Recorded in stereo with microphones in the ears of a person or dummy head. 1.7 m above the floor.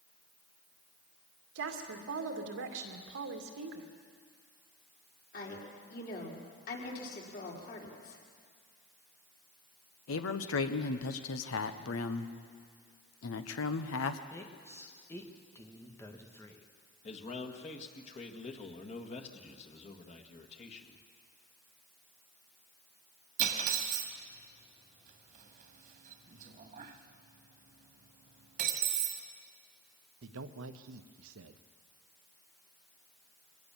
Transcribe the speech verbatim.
Jasper followed the direction of Polly's finger. I, you know, I'm interested for all parties. Abram straightened and touched his hat brim in a trim half. It's eighteen thirty-three. His round face betrayed little or no vestiges of his overnight irritation. They don't like heat, he said.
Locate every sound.
1.6 s a woman speaking: 80° right, 2 m
5.3 s a woman speaking: 55° left (ahead or behind), 4.5 m
10.1 s a man speaking: 80° left, 1.2 m
14.3 s a woman speaking: 15° left (ahead or behind), 1.7 m
17.0 s a man speaking: 40° left (ahead or behind), 1.8 m
23.4 s cutlery clinking: 45° right (ahead or behind), 1.8 m
30.2 s a man speaking: 80° right, 1.1 m